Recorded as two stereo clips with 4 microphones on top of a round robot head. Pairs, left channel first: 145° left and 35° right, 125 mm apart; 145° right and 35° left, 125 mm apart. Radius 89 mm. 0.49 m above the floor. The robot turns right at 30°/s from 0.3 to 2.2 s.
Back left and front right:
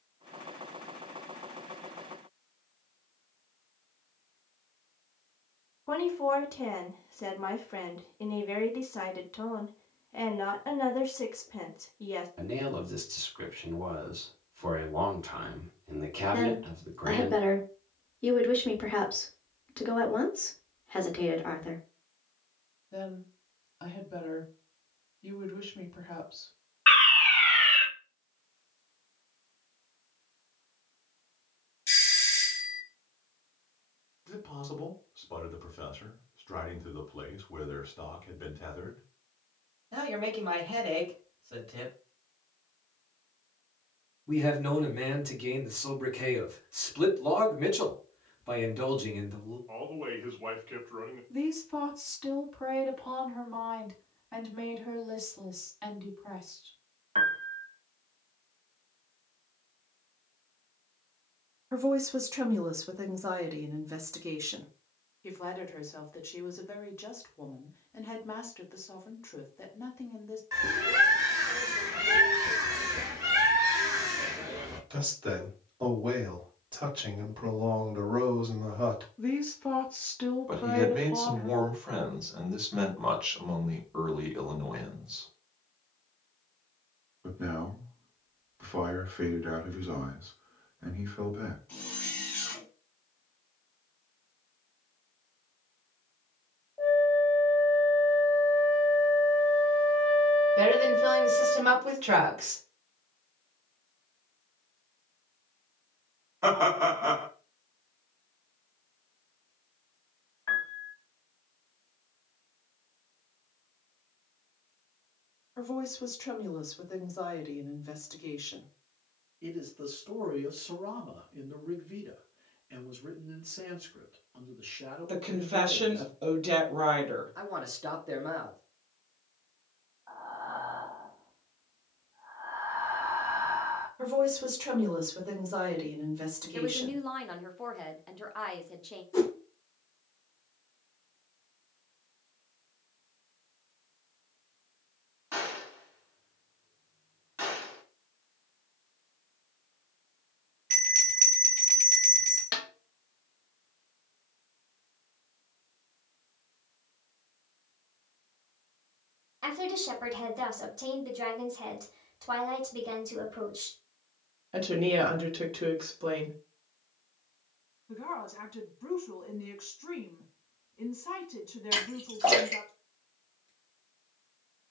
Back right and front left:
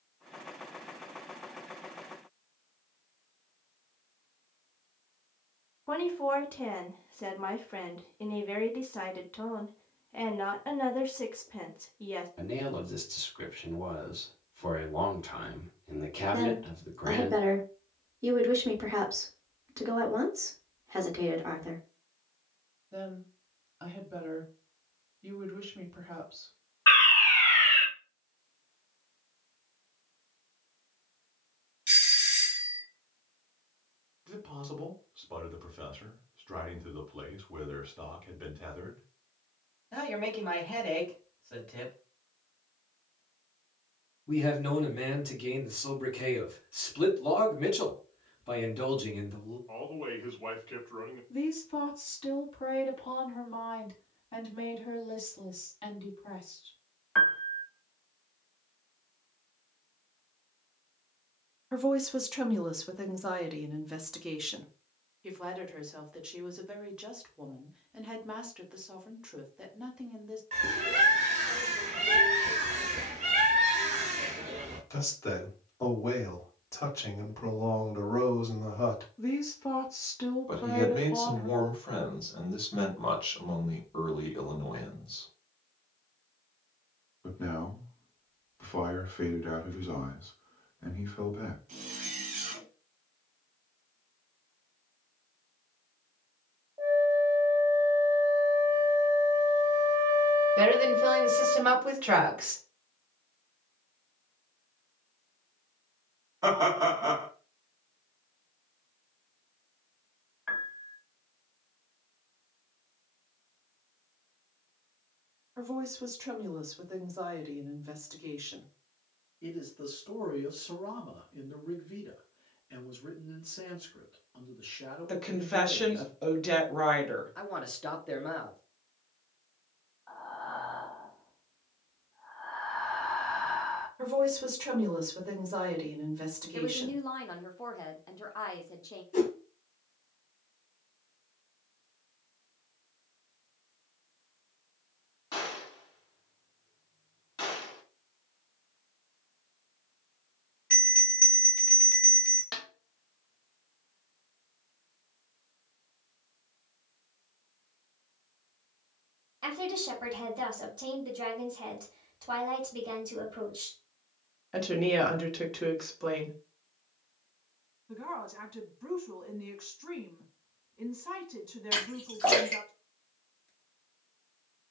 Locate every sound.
5.9 s a woman speaking: 165° left, 0.7 m
12.4 s a man speaking: 90° right, 1.9 m
16.3 s a woman speaking: 75° left, 0.8 m
22.9 s a woman speaking: 95° left, 1.1 m
26.9 s a fire alarm: 145° right, 1.7 m
31.9 s a doorbell: 105° left, 1.2 m
34.3 s a man speaking: 110° left, 0.9 m
39.9 s a man speaking: 65° right, 2.0 m
44.3 s a man speaking: 120° right, 1.8 m
49.7 s a man speaking: 105° right, 1.8 m
51.3 s a woman speaking: 125° right, 1.8 m
57.1 s a piano: 60° right, 0.7 m
61.7 s a woman speaking: 45° right, 0.7 m
65.2 s a woman speaking: 110° left, 0.9 m
70.5 s a bird: 25° left, 0.8 m
74.9 s a man speaking: 80° right, 1.6 m
79.2 s a woman speaking: 155° right, 0.7 m
80.5 s a man speaking: 120° right, 1.2 m
87.2 s a man speaking: 90° right, 1.3 m
91.7 s a zipper: 65° left, 0.7 m
96.8 s a flute: 70° left, 1.1 m
100.6 s a woman speaking: 40° right, 1.4 m
106.4 s laughter: 10° left, 1.3 m
110.5 s a piano: 120° left, 1.0 m
115.6 s a woman speaking: 90° left, 0.9 m
119.4 s a man speaking: 95° right, 1.6 m
125.1 s a woman speaking: 60° right, 1.0 m
127.3 s a man speaking: 70° right, 0.9 m
130.1 s breathing: 65° right, 0.6 m
134.0 s a woman speaking: 10° right, 1.4 m
136.5 s a woman speaking: 130° right, 0.7 m
139.1 s a whoosh: 150° right, 0.8 m
145.3 s a gunshot: 100° right, 1.9 m
150.7 s a bell: 60° right, 0.7 m
152.5 s a snare drum: 125° left, 0.5 m
159.4 s a woman speaking: 5° left, 1.4 m
164.5 s a woman speaking: 55° right, 1.1 m
167.9 s a woman speaking: 100° left, 1.3 m
171.7 s a splash: 65° right, 1.5 m